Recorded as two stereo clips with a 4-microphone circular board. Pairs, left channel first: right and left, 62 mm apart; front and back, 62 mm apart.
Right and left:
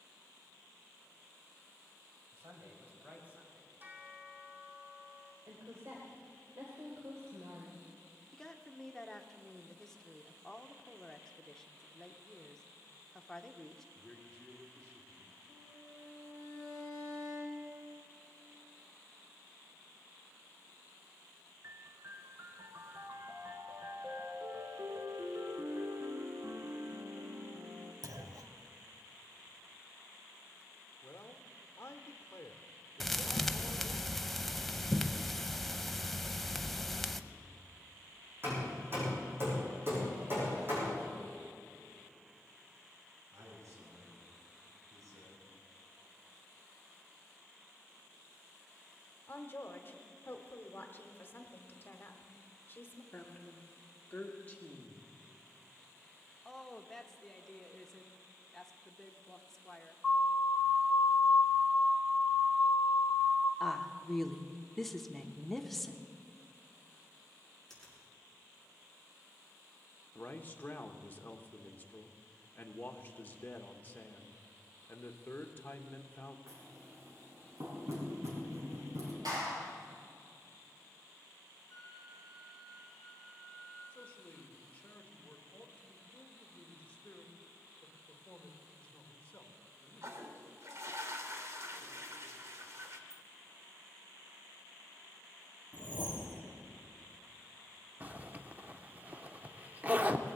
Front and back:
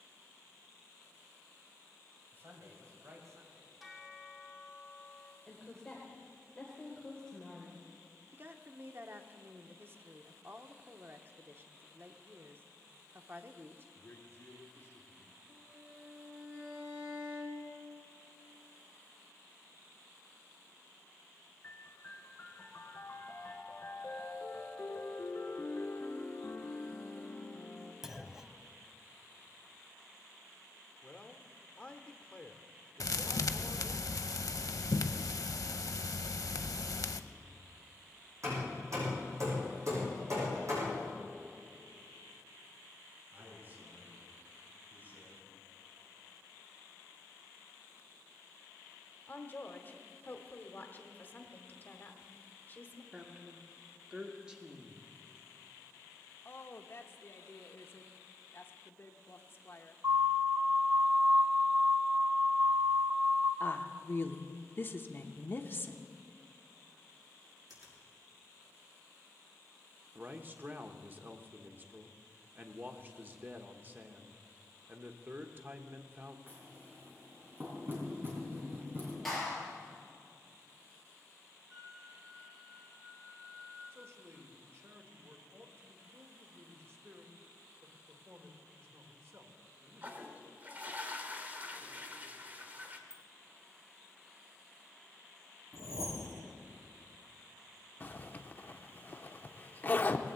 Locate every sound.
2.3 s a man speaking: 130° left, 2.5 m; by 3.7 s 160° left, 3 m
3.8 s a bell: 95° left, 1.3 m
5.5 s a woman speaking: 75° left, 2.0 m
8.3 s a woman speaking: 170° right, 0.8 m
13.9 s a man speaking: 5° left, 1.6 m
15.5 s a violin: 120° left, 5.5 m
21.6 s a piano: 50° left, 1.1 m
28.0 s a clunk: 95° left, 0.6 m
31.0 s a man speaking: 70° right, 1.0 m
33.0 s a thud: 5° right, 0.5 m
38.4 s hammering: 145° left, 6.5 m
43.3 s a man speaking: 120° left, 5 m
49.3 s a woman speaking: 50° right, 1.2 m
53.1 s a woman speaking: 120° right, 1.4 m
56.5 s a woman speaking: 10° right, 0.8 m
60.0 s a siren: 165° right, 2.5 m; by 63.5 s 150° right, 4.5 m
63.6 s a woman speaking: 5° right, 0.8 m
67.7 s a finger snap: 170° right, 4.5 m
70.2 s a man speaking: 140° right, 1.0 m
76.5 s knocking: 125° left, 4 m
79.2 s a clap: 85° left, 6.5 m
81.7 s a flute: 175° left, 5 m
83.9 s a man speaking: 150° right, 1.5 m
90.0 s a toilet flushing: 120° left, 1.1 m
93.1 s a bicycle bell: 95° left, 2 m
95.7 s a whoosh: 160° left, 3 m
98.0 s a zipper: 40° left, 0.6 m